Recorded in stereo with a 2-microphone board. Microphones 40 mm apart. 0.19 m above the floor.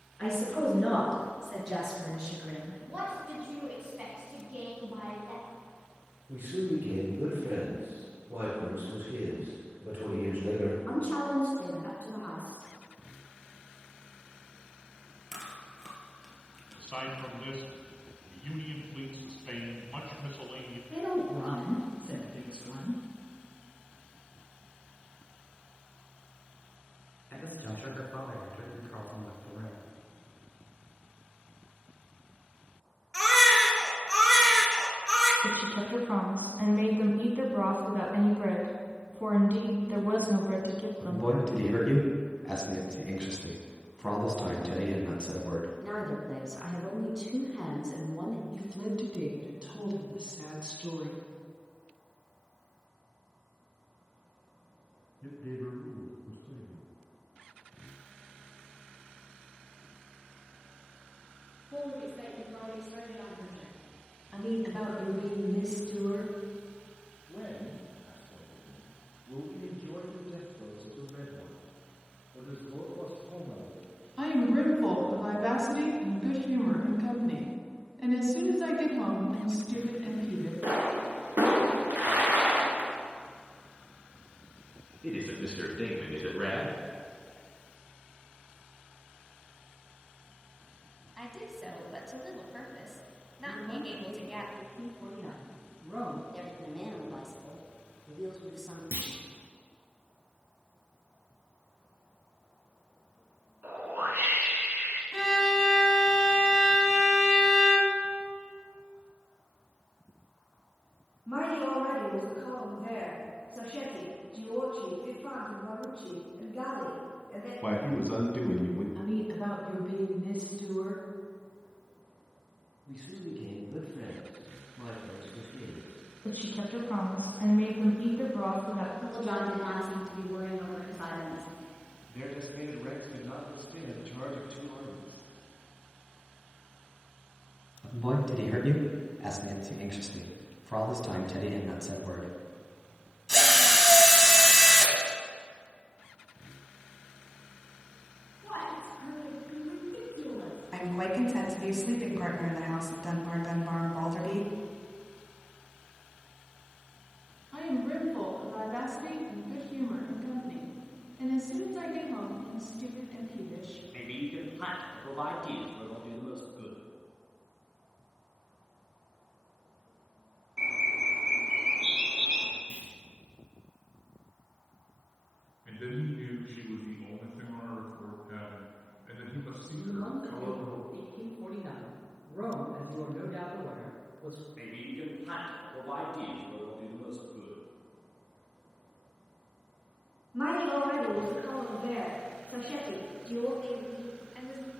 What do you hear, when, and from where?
0.2 s a woman speaking: 15° left (ahead or behind), 2.5 m; by 2.8 s 25° right (ahead or behind), 3.5 m
2.8 s a woman speaking: 25° right (ahead or behind), 1.5 m
6.3 s a man speaking: 65° right (ahead or behind), 2.5 m
10.9 s a woman speaking: 40° left (ahead or behind), 2.0 m
15.3 s chewing: centre (ahead or behind), 1.5 m
16.8 s a man speaking: 30° left (ahead or behind), 1.2 m
20.9 s a woman speaking: 30° right (ahead or behind), 2.5 m
27.3 s a man speaking: 55° left (ahead or behind), 1.6 m
33.1 s a baby crying: 5° left (ahead or behind), 1.1 m
35.4 s a woman speaking: 40° right (ahead or behind), 1.2 m
41.0 s a man speaking: 20° left (ahead or behind), 1.3 m
45.8 s a woman speaking: 20° right (ahead or behind), 1.4 m
48.5 s a woman speaking: 25° right (ahead or behind), 1.4 m
55.2 s a man speaking: 55° left (ahead or behind), 1.9 m
61.7 s a woman speaking: 15° right (ahead or behind), 2 m
64.3 s a woman speaking: 20° right (ahead or behind), 1.5 m
67.3 s a man speaking: 20° left (ahead or behind), 2.5 m
74.2 s a woman speaking: 20° right (ahead or behind), 1.4 m
80.6 s a pop: 50° right (ahead or behind), 1.3 m
85.0 s a man speaking: 25° left (ahead or behind), 1.7 m
91.2 s a woman speaking: 10° right (ahead or behind), 1.1 m
93.5 s a man speaking: 25° right (ahead or behind), 1.2 m
96.3 s a woman speaking: 10° right (ahead or behind), 1.0 m
98.9 s a clunk: 65° right (ahead or behind), 1.5 m
103.6 s a whoosh: 50° right (ahead or behind), 1.0 m
105.1 s a violin: 5° left (ahead or behind), 1.2 m
111.3 s a woman speaking: 25° left (ahead or behind), 2 m
117.6 s a man speaking: 35° left (ahead or behind), 1.1 m
119.0 s a woman speaking: 25° left (ahead or behind), 1.7 m
122.9 s a man speaking: 25° right (ahead or behind), 1.1 m
126.2 s a woman speaking: 35° left (ahead or behind), 1.4 m
129.0 s a woman speaking: 15° right (ahead or behind), 2 m
132.1 s a man speaking: 25° right (ahead or behind), 1.6 m
137.8 s a man speaking: 15° left (ahead or behind), 1.0 m
143.3 s a drill: 10° right (ahead or behind), 1.1 m
148.4 s a woman speaking: 50° left (ahead or behind), 2.0 m
150.7 s a woman speaking: 10° right (ahead or behind), 1.3 m
157.5 s a woman speaking: 20° right (ahead or behind), 1.7 m
163.9 s a man speaking: 25° left (ahead or behind), 1.4 m
170.6 s a bird: 15° right (ahead or behind), 1.5 m
172.7 s a clunk: 35° left (ahead or behind), 1.2 m
175.7 s a man speaking: 30° left (ahead or behind), 3 m
179.8 s a man speaking: 35° right (ahead or behind), 3 m
184.6 s a man speaking: 5° right (ahead or behind), 2.5 m
190.3 s a woman speaking: 30° right (ahead or behind), 2.5 m
193.6 s a woman speaking: 15° left (ahead or behind), 1.2 m